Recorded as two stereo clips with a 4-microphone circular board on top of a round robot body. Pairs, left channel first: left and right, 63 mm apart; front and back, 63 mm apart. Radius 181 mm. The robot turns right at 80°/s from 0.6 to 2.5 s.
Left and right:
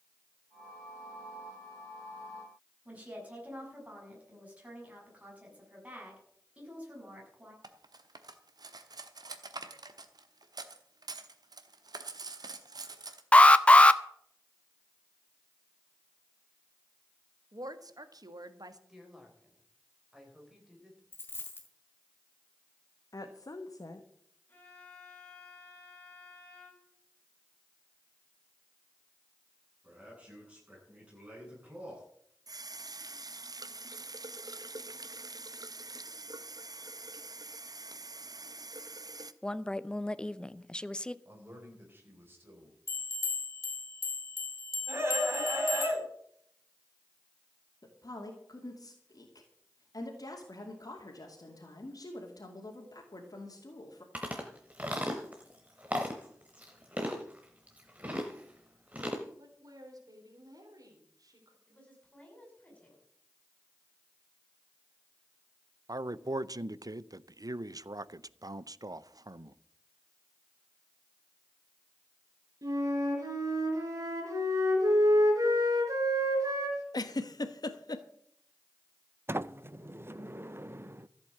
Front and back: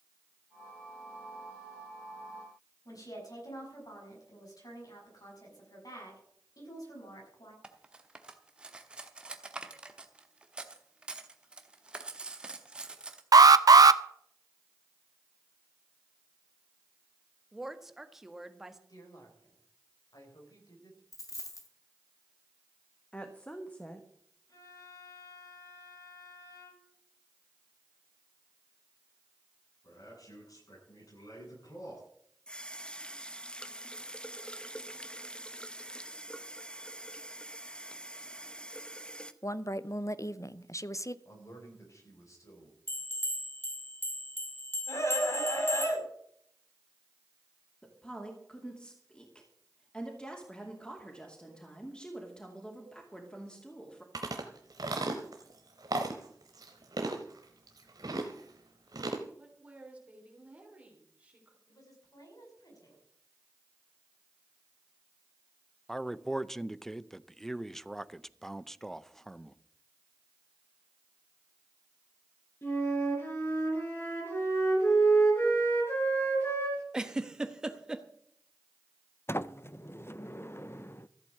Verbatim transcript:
When she had taken off her bonnet and was turning out the contents of her bag, Eagles remarked quietly, "Warts are cured by..." "Dear Larkin, I hope you did it." At sunset, "Perhaps you expect me to lay the cloth." One bright moonlit evening, as she was seated... On learning that she was still... But Polly couldn't speak. And if Jasper hadn't caught her just in time, she would have tumbled over backward from the stool. For... But where's baby Larry? She could... It was as plain as printing. Our reports indicate that the Erie's rockets bounced off harmless.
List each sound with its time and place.
2.9 s a woman speaking: 20° right, 7 m
7.6 s cutlery clinking: 105° right, 1.1 m
13.3 s an alarm: 165° left, 0.7 m
17.5 s a woman speaking: 95° right, 1.7 m
18.9 s a woman speaking: 5° right, 4.5 m
21.1 s a dropped coin: 35° left, 1.7 m
23.1 s a woman speaking: 70° left, 1.3 m
24.5 s a violin: 25° left, 4.5 m
29.8 s a man speaking: 15° right, 9.5 m
32.5 s a running tap: 75° right, 0.9 m
39.4 s a woman speaking: 20° left, 0.9 m
41.2 s a man speaking: 35° right, 5 m
42.9 s a bell: 55° left, 3.5 m
44.9 s a scream: 35° right, 7 m
47.8 s a woman speaking: 75° left, 2.5 m
54.1 s chewing: 155° right, 0.7 m
59.4 s a woman speaking: 110° right, 3.5 m
61.7 s a woman speaking: 20° left, 7.5 m
65.9 s a man speaking: 85° right, 0.7 m
72.6 s a flute: 55° right, 3.5 m
76.9 s a giggle: 100° left, 1.1 m
79.3 s a sliding door: 40° right, 0.7 m